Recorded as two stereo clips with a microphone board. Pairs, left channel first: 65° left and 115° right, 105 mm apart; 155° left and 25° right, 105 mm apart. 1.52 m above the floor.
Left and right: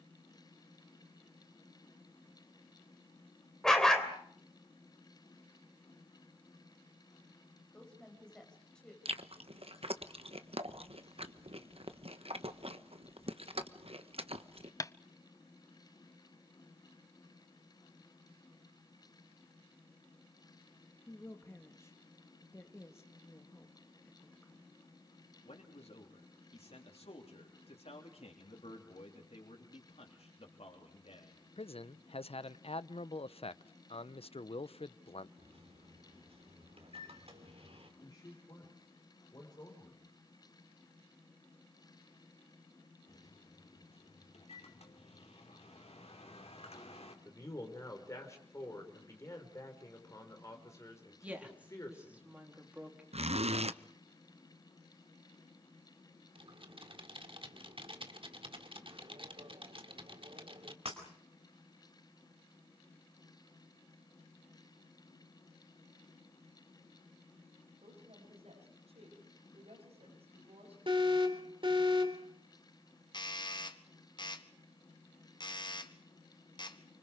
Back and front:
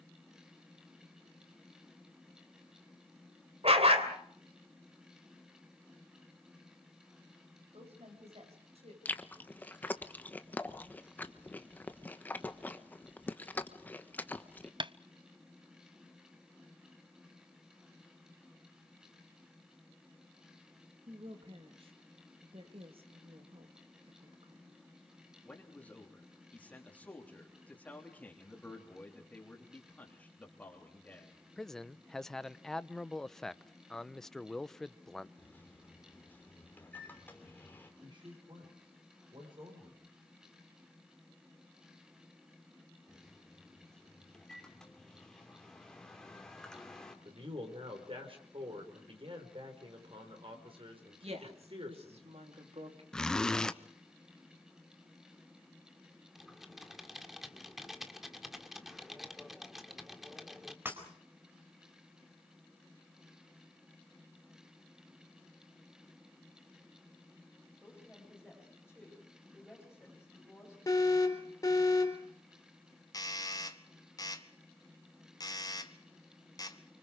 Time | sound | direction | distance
3.6 | a dog barking | 15° right | 3 m
7.7 | a woman speaking | 15° right | 7 m
9.1 | chewing | 130° right | 1.1 m
14.8 | tapping | 15° left | 0.6 m
21.1 | a woman speaking | 5° left | 1.8 m
25.4 | a man speaking | 80° left | 3.5 m
31.6 | a man speaking | 70° left | 0.7 m
35.4 | a microwave | 130° right | 3.5 m
38.0 | a man speaking | 15° left | 5 m
43.1 | a microwave | 75° left | 3 m
47.2 | a man speaking | 5° left | 5.5 m
51.2 | a woman speaking | 35° right | 3.5 m
53.1 | a zipper | 120° right | 0.8 m
56.4 | typing on a keyboard | 110° right | 1.7 m
60.9 | breaking glass | 90° right | 4 m
67.8 | a woman speaking | 105° right | 9.5 m
70.9 | an alarm | 145° right | 4 m
73.1 | a doorbell | 110° left | 1.3 m